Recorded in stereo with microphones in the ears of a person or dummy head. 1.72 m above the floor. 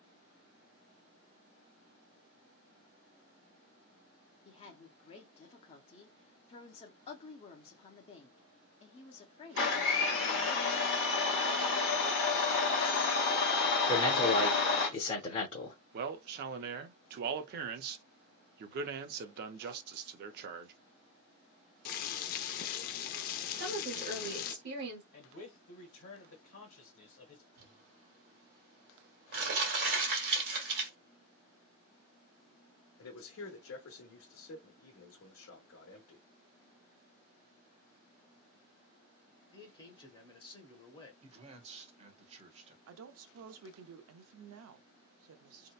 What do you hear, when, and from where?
4.5 s a woman speaking: 30° left (ahead or behind), 0.5 m
9.6 s a blender: 60° left (ahead or behind), 0.8 m
13.9 s a man speaking: 35° left (ahead or behind), 0.6 m
15.9 s a man speaking: 60° right (ahead or behind), 0.6 m
21.9 s boiling: 55° left (ahead or behind), 0.5 m
23.6 s a woman speaking: 65° right (ahead or behind), 1.0 m
25.1 s a man speaking: 70° left (ahead or behind), 1.1 m
27.6 s crumpling: 65° right (ahead or behind), 1.4 m
33.0 s a man speaking: 85° left, 0.9 m
39.5 s a man speaking: 25° left (ahead or behind), 0.7 m
41.2 s a man speaking: 40° right (ahead or behind), 0.9 m
42.9 s a woman speaking: 80° right, 0.6 m